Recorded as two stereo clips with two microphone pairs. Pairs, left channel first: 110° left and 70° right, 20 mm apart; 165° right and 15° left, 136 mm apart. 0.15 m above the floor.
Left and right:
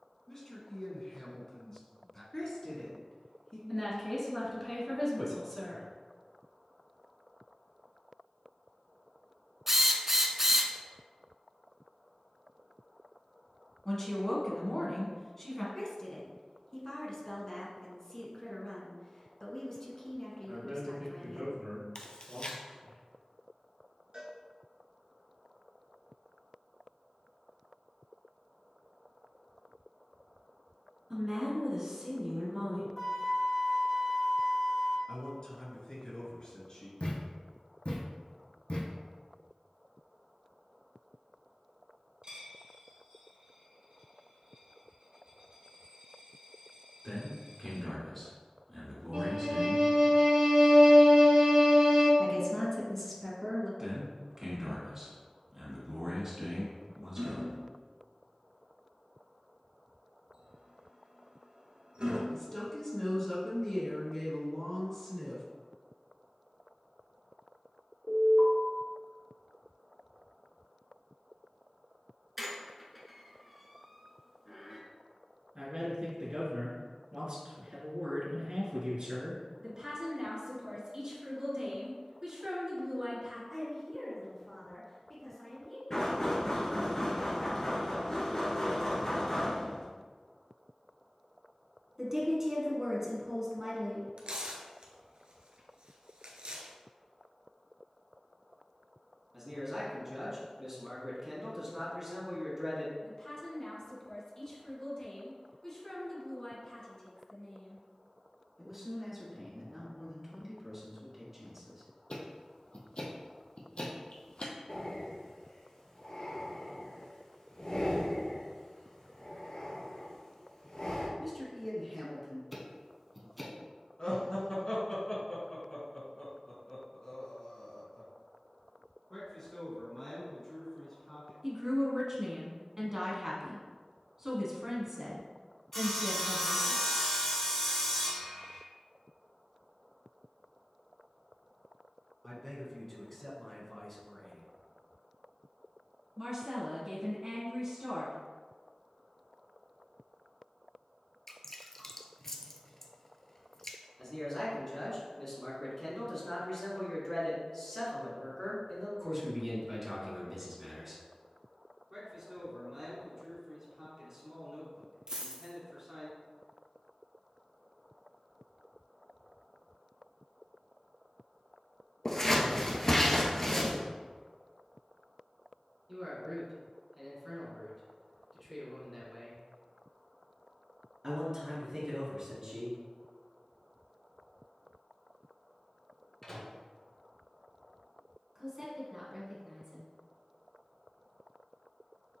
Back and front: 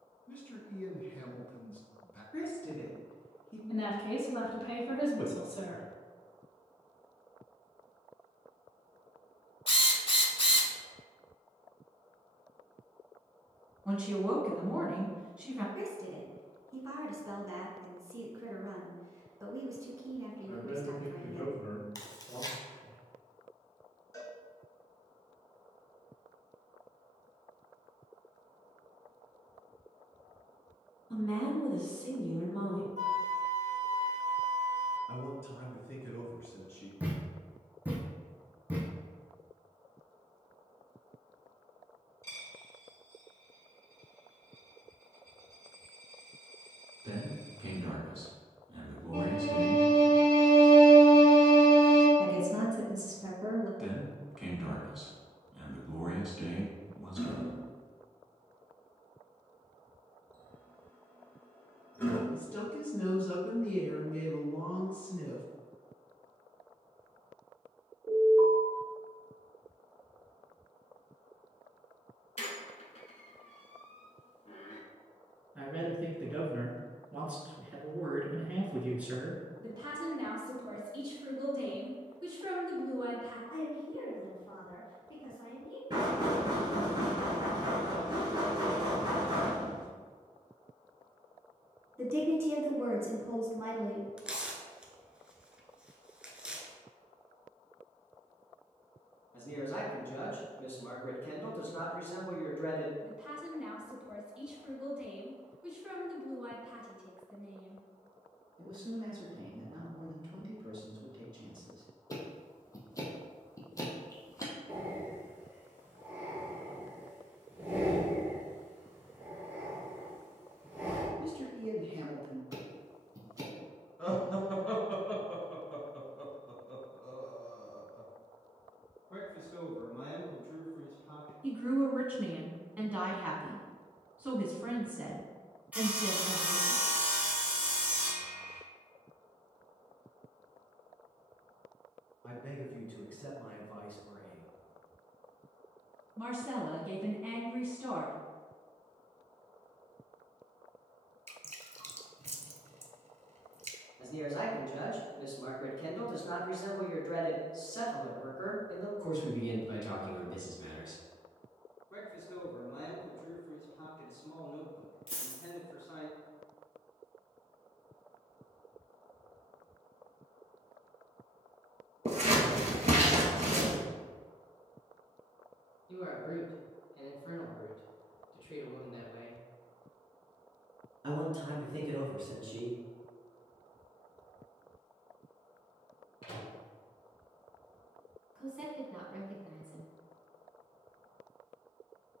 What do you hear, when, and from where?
0.3 s a man speaking: 135° left, 1.3 m
2.3 s a woman speaking: 130° left, 1.9 m
3.7 s a woman speaking: 170° right, 1.9 m
9.7 s a drill: 145° right, 0.5 m
13.8 s a woman speaking: 85° left, 1.2 m
15.8 s a woman speaking: 70° left, 1.3 m
20.5 s a man speaking: 120° right, 1.4 m
21.9 s chewing: 140° left, 0.6 m
24.1 s a cowbell: 105° right, 1.0 m
31.1 s a woman speaking: 130° right, 1.4 m
33.0 s a flute: 40° left, 1.4 m
35.1 s a man speaking: 130° left, 1.8 m
37.0 s a thud: 95° left, 1.0 m
42.2 s a dropped coin: 95° right, 1.9 m
47.0 s a man speaking: 40° left, 1.9 m
49.1 s a violin: 50° right, 1.5 m
52.2 s a woman speaking: 50° left, 1.4 m
53.8 s a man speaking: 65° right, 1.5 m
57.2 s hammering: 85° right, 0.9 m
62.3 s a woman speaking: 140° left, 1.5 m
68.1 s an alarm: 85° left, 2.0 m
72.4 s a squeak: 160° right, 0.9 m
75.5 s a man speaking: 60° right, 1.9 m
79.6 s a woman speaking: 30° right, 2.0 m
83.5 s a woman speaking: 175° right, 1.4 m
85.9 s knocking: 60° left, 1.9 m
92.0 s a woman speaking: 35° right, 1.2 m
94.2 s tearing paper: 65° right, 0.7 m
99.3 s a man speaking: 110° right, 1.4 m
103.0 s a woman speaking: 95° left, 1.4 m
108.6 s a man speaking: 5° right, 1.7 m
112.1 s ticking: 135° left, 1.0 m
114.7 s breathing: 95° left, 1.5 m
121.2 s a man speaking: 25° left, 1.4 m
122.5 s ticking: 30° left, 0.9 m
124.0 s laughter: 120° left, 1.6 m
129.1 s a man speaking: 145° left, 1.4 m
131.4 s a woman speaking: 40° right, 1.0 m
135.7 s sawing: 80° left, 1.6 m
142.2 s a man speaking: 150° left, 1.1 m
146.2 s a woman speaking: 40° right, 1.3 m
151.3 s dripping: 45° left, 0.5 m
154.0 s a man speaking: 160° left, 1.8 m
159.0 s a man speaking: 140° right, 1.7 m
161.9 s a man speaking: 110° right, 1.8 m
165.1 s a dropped coin: 25° right, 1.7 m
172.1 s scissors: 45° left, 0.9 m
175.9 s a man speaking: 150° right, 1.5 m
181.0 s a man speaking: 30° right, 1.8 m
186.2 s a microwave: 165° left, 1.6 m
188.3 s a woman speaking: 55° right, 1.2 m